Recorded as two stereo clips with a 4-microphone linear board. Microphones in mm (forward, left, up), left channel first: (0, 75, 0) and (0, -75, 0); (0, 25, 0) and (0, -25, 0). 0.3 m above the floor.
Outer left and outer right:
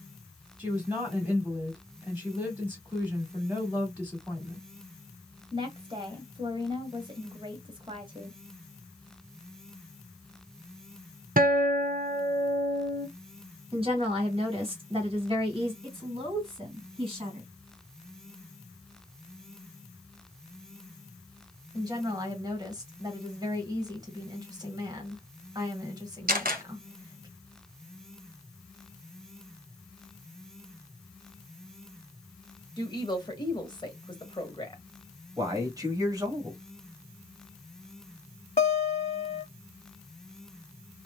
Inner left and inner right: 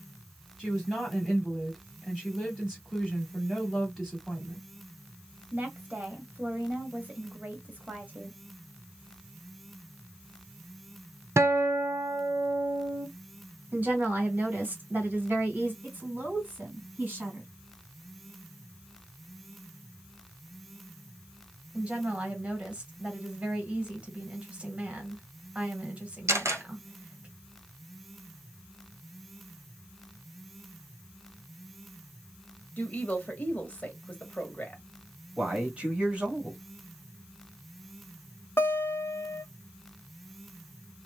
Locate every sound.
0.6 s a woman speaking: 10° right (ahead or behind), 1.4 m
5.5 s a woman speaking: 30° right (ahead or behind), 1.2 m
11.4 s a guitar: 70° right (ahead or behind), 0.7 m
13.7 s a woman speaking: 40° right (ahead or behind), 2.0 m
15.8 s a woman speaking: 40° right (ahead or behind), 2 m
21.7 s a woman speaking: 25° right (ahead or behind), 1.3 m
26.3 s a camera shutter: 80° right, 1.0 m
32.8 s a woman speaking: 30° left (ahead or behind), 1.0 m
35.4 s a man speaking: 25° right (ahead or behind), 1.3 m
38.6 s a guitar: 50° left (ahead or behind), 0.9 m